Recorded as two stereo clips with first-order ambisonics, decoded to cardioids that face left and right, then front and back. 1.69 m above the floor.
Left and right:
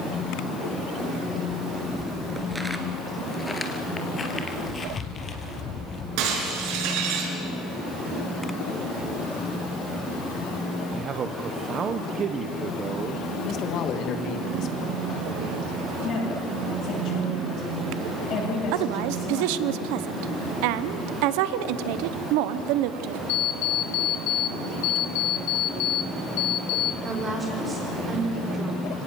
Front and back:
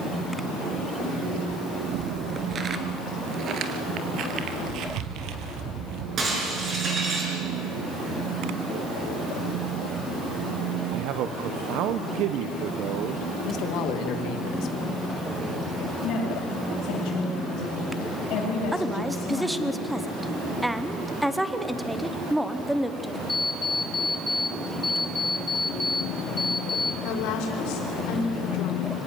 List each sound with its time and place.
1.5 s footsteps: 100° right, 1.7 m; by 6.1 s 150° left, 3 m
6.2 s breaking glass: 115° right, 6 m
10.9 s a man speaking: 145° right, 0.8 m
13.4 s a man speaking: 40° left, 2.5 m
16.0 s a woman speaking: 35° left, 8 m
18.7 s a woman speaking: 90° right, 1.1 m
23.3 s an alarm clock: 75° left, 2 m
27.0 s a woman speaking: 20° right, 4.5 m